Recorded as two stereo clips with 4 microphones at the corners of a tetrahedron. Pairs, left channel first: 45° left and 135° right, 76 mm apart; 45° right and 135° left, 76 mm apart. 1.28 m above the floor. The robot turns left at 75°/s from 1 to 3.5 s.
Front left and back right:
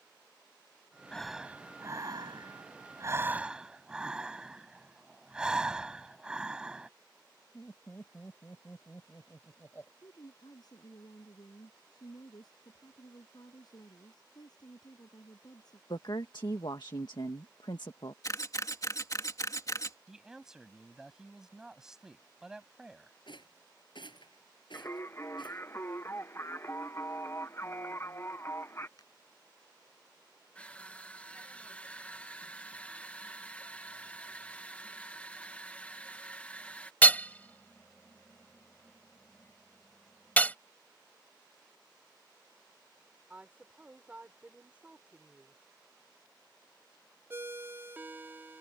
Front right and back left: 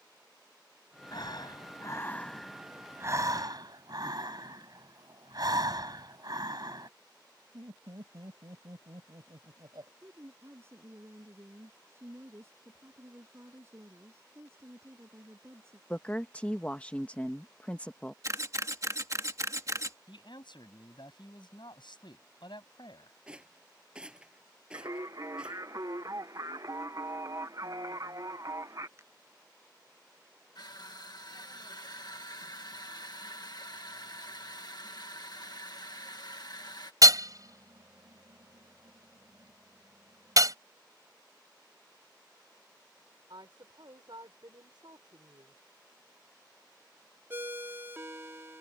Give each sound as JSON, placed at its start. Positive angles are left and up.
{"t": 1.1, "sound": "breathing", "azimuth_deg": -35}
{"t": 7.5, "sound": "laughter", "azimuth_deg": 110}
{"t": 10.0, "sound": "a woman speaking", "azimuth_deg": 80}
{"t": 15.9, "sound": "a woman speaking", "azimuth_deg": 25}
{"t": 18.2, "sound": "a camera shutter", "azimuth_deg": 90}
{"t": 20.1, "sound": "a man speaking", "azimuth_deg": -50}
{"t": 23.3, "sound": "a rattle", "azimuth_deg": 55}
{"t": 24.7, "sound": "singing", "azimuth_deg": 100}
{"t": 29.0, "sound": "a finger snap", "azimuth_deg": 80}
{"t": 30.6, "sound": "crushing", "azimuth_deg": -25}
{"t": 37.0, "sound": "hammering", "azimuth_deg": 110}
{"t": 43.3, "sound": "a woman speaking", "azimuth_deg": 155}
{"t": 47.3, "sound": "a ringtone", "azimuth_deg": 175}